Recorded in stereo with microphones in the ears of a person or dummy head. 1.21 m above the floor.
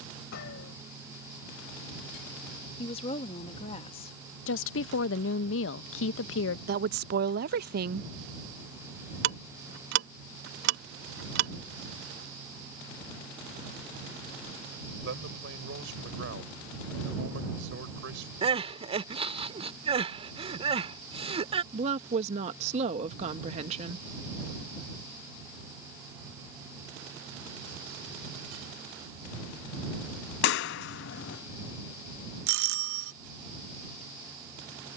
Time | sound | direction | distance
0.3 | a gunshot | 60° left (ahead or behind) | ?
2.8 | a woman speaking | 40° left (ahead or behind) | ?
4.5 | a woman speaking | 85° left | ?
6.7 | a woman speaking | 60° right (ahead or behind) | ?
9.2 | ticking | 75° right (ahead or behind) | ?
15.0 | a man speaking | 75° right (ahead or behind) | ?
18.4 | crying | 35° right (ahead or behind) | ?
21.7 | a woman speaking | 40° right (ahead or behind) | ?
30.4 | a clap | 70° left (ahead or behind) | ?
32.5 | a doorbell | 75° right (ahead or behind) | ?